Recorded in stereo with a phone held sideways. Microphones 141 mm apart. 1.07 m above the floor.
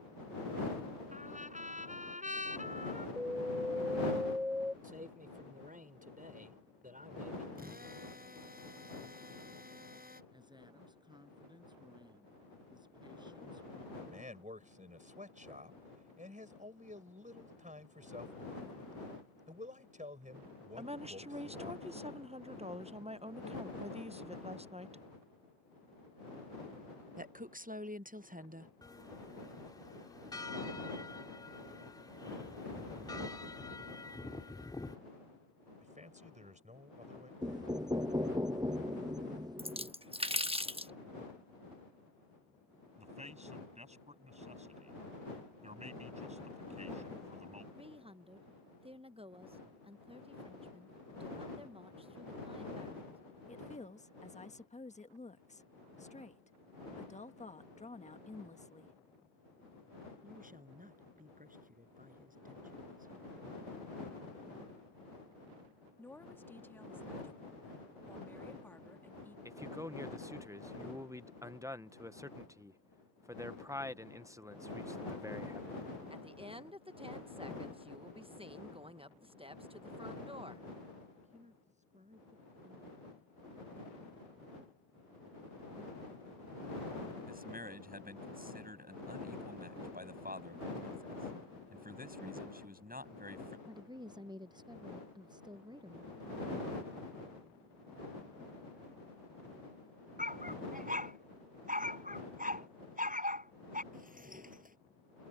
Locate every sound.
1.1 s a trumpet: 55° right (ahead or behind)
3.2 s an alarm: 10° right (ahead or behind)
4.8 s a man speaking: 70° right (ahead or behind)
7.5 s a drill: 80° right
10.3 s a woman speaking: 30° right (ahead or behind)
14.0 s a man speaking: 60° right (ahead or behind)
20.8 s a woman speaking: 45° right (ahead or behind)
27.2 s a woman speaking: 70° right (ahead or behind)
28.8 s a bell: 25° left (ahead or behind)
35.8 s a man speaking: 55° right (ahead or behind)
37.4 s knocking: 25° right (ahead or behind)
39.6 s a splash: 40° right (ahead or behind)
43.0 s a man speaking: 50° right (ahead or behind)
47.8 s a woman speaking: 40° right (ahead or behind)
53.5 s a woman speaking: 50° left (ahead or behind)
60.2 s a man speaking: 65° right (ahead or behind)
66.0 s a woman speaking: 15° left (ahead or behind)
69.5 s a man speaking: 20° right (ahead or behind)
76.1 s a woman speaking: 40° right (ahead or behind)
81.1 s a woman speaking: 55° right (ahead or behind)
87.3 s a man speaking: 90° right
93.7 s a woman speaking: 30° right (ahead or behind)
100.2 s a dog barking: 70° right (ahead or behind)
103.9 s dishes clattering: 70° right (ahead or behind)